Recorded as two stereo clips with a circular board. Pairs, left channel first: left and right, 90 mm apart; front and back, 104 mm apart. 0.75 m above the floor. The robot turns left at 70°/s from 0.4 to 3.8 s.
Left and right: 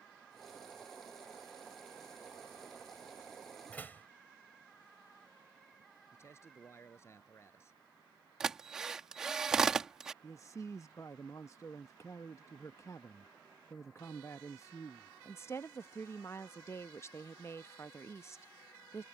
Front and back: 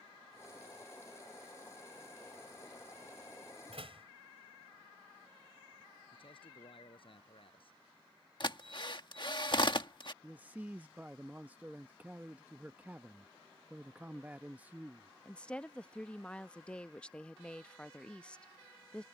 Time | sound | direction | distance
3.7 | a door slam | 165° left | ?
6.1 | a man speaking | 30° left | ?
8.4 | a drill | 10° right | ?
10.2 | a man speaking | 115° left | ?
15.2 | a woman speaking | 70° left | ?